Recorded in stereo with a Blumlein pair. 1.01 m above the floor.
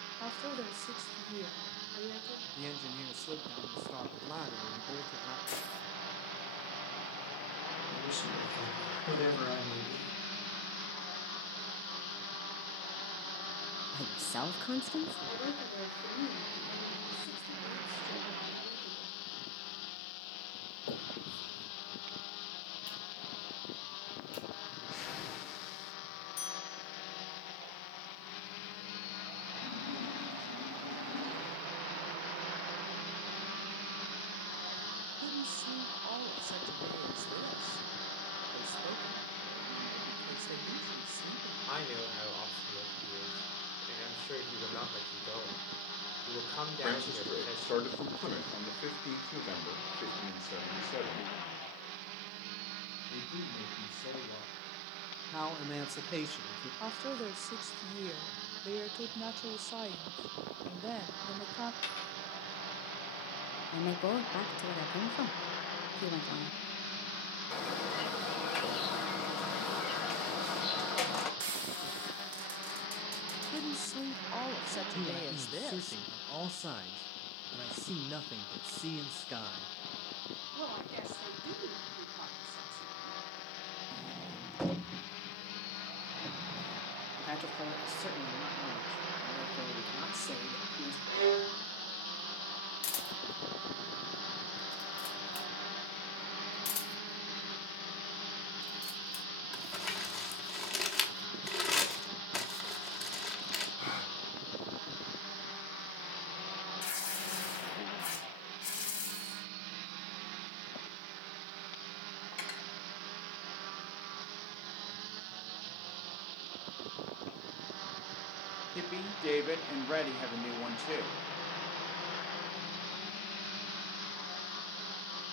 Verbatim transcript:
After their sixth year, the engineer slipped down the starboard ladder and bolted up. I wish you were happy, whatever I may be. By yourself, Constance? I worked there for you at the end of the sixty months job I Couldn't see all of such a day as this. They spoke about it because they usually sleep in it. I know how obstinate he is, and I'm sure he will not let you go. He will come down Francis here. Francis Drake started from Plymouth on the fifteenth of November, fifteen seventy-seven. They did make me so well. How emancipation. After their sixth year, they are taught natural science, and then the mechanic. And they go back to where they come from, he went on. Couldn't sleep all of such a day as this. Searching on all sides, but I see nothing but sea and sky. Well, I guess they do, replied Susie. Petrified is certainly not knowledge, and therefore we cannot say that he is there. Hippie, David, and Reddy have a new one too.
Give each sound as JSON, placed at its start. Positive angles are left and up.
{"t": 0.2, "sound": "a woman speaking", "azimuth_deg": -10, "distance_m": 1.5}
{"t": 2.5, "sound": "a man speaking", "azimuth_deg": -20, "distance_m": 1.4}
{"t": 5.5, "sound": "a gunshot", "azimuth_deg": 50, "distance_m": 1.1}
{"t": 7.9, "sound": "a man speaking", "azimuth_deg": 40, "distance_m": 4.0}
{"t": 13.9, "sound": "a woman speaking", "azimuth_deg": 20, "distance_m": 0.5}
{"t": 15.3, "sound": "a woman speaking", "azimuth_deg": 55, "distance_m": 2.5}
{"t": 20.9, "sound": "a finger snap", "azimuth_deg": 65, "distance_m": 3.0}
{"t": 24.7, "sound": "a whoosh", "azimuth_deg": 30, "distance_m": 1.8}
{"t": 26.4, "sound": "a bell", "azimuth_deg": 50, "distance_m": 2.5}
{"t": 29.6, "sound": "a splash", "azimuth_deg": 55, "distance_m": 1.2}
{"t": 35.2, "sound": "a woman speaking", "azimuth_deg": -60, "distance_m": 0.7}
{"t": 41.7, "sound": "a man speaking", "azimuth_deg": 25, "distance_m": 2.5}
{"t": 46.8, "sound": "a man speaking", "azimuth_deg": 40, "distance_m": 2.5}
{"t": 53.1, "sound": "a man speaking", "azimuth_deg": 60, "distance_m": 3.0}
{"t": 55.3, "sound": "a man speaking", "azimuth_deg": -10, "distance_m": 1.2}
{"t": 56.8, "sound": "a woman speaking", "azimuth_deg": -20, "distance_m": 0.5}
{"t": 61.8, "sound": "a dropped coin", "azimuth_deg": 65, "distance_m": 2.0}
{"t": 63.7, "sound": "a woman speaking", "azimuth_deg": 50, "distance_m": 0.6}
{"t": 67.5, "sound": "a bird", "azimuth_deg": 30, "distance_m": 2.0}
{"t": 71.4, "sound": "frying", "azimuth_deg": -60, "distance_m": 2.0}
{"t": 73.5, "sound": "a woman speaking", "azimuth_deg": 5, "distance_m": 0.5}
{"t": 75.0, "sound": "a man speaking", "azimuth_deg": 0, "distance_m": 0.8}
{"t": 80.5, "sound": "a woman speaking", "azimuth_deg": -55, "distance_m": 2.5}
{"t": 83.9, "sound": "a sliding door", "azimuth_deg": -5, "distance_m": 0.6}
{"t": 87.2, "sound": "a man speaking", "azimuth_deg": 10, "distance_m": 2.0}
{"t": 91.1, "sound": "a violin", "azimuth_deg": -70, "distance_m": 0.9}
{"t": 92.8, "sound": "a camera shutter", "azimuth_deg": 40, "distance_m": 2.0}
{"t": 99.5, "sound": "crumpling", "azimuth_deg": 15, "distance_m": 2.0}
{"t": 103.8, "sound": "a gasp", "azimuth_deg": 55, "distance_m": 3.0}
{"t": 106.8, "sound": "tearing paper", "azimuth_deg": 60, "distance_m": 4.0}
{"t": 112.3, "sound": "cutlery clinking", "azimuth_deg": 50, "distance_m": 3.5}
{"t": 118.8, "sound": "a woman speaking", "azimuth_deg": 10, "distance_m": 1.9}